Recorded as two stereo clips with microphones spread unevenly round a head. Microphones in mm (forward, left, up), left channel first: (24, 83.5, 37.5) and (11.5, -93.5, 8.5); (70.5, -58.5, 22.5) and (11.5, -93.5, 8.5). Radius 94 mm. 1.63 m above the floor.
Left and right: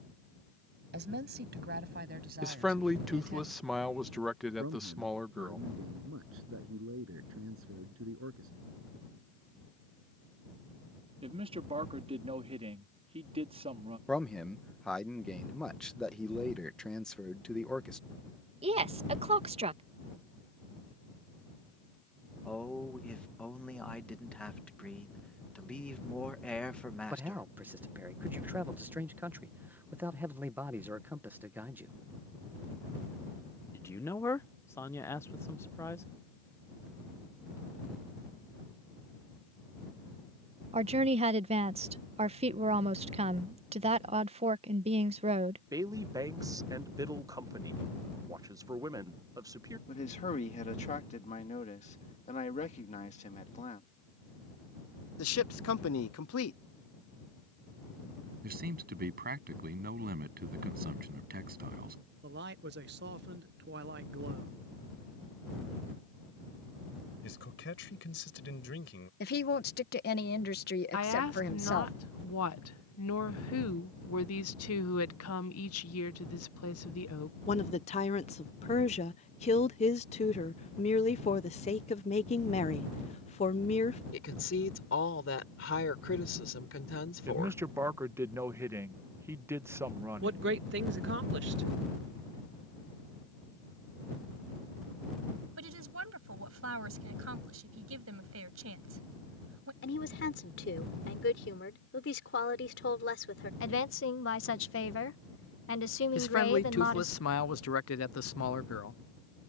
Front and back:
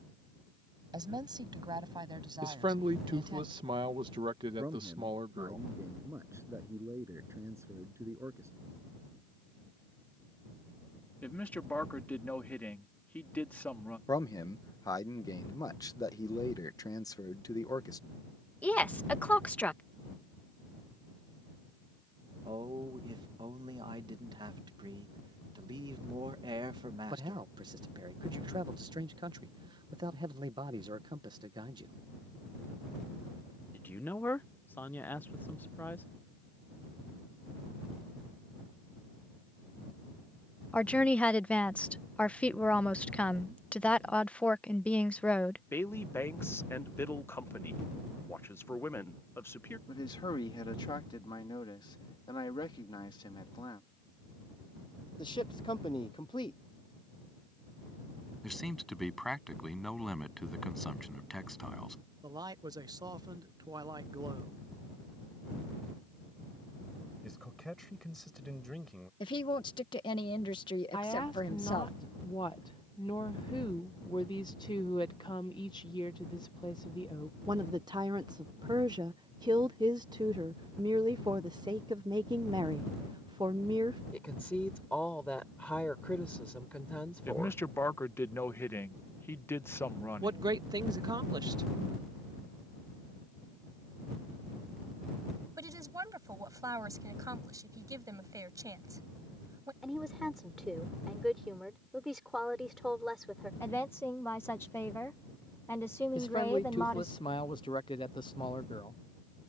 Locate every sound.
0.9 s a woman speaking: 130° right; by 3.4 s 145° right
2.4 s a man speaking: 175° left
4.6 s a man speaking: 100° right
11.2 s a man speaking: 35° right
14.1 s a man speaking: straight ahead
18.6 s a woman speaking: 35° right
22.4 s a man speaking: 170° left
27.1 s a man speaking: 175° right
33.7 s a man speaking: 35° left
40.7 s a woman speaking: 35° right
45.7 s a woman speaking: 20° right
49.9 s a man speaking: 35° left
55.2 s a man speaking: 90° left
58.4 s a man speaking: 55° right
62.2 s a man speaking: 125° right
67.2 s a man speaking: 115° left
69.2 s a woman speaking: 50° left
70.9 s a woman speaking: 95° left
77.5 s a woman speaking: 140° left
84.1 s a woman speaking: 110° left
87.2 s a man speaking: 15° right
90.2 s a woman speaking: 130° right
95.6 s a woman speaking: 110° right
99.8 s a woman speaking: 120° left
103.6 s a woman speaking: 105° left
106.2 s a man speaking: 80° left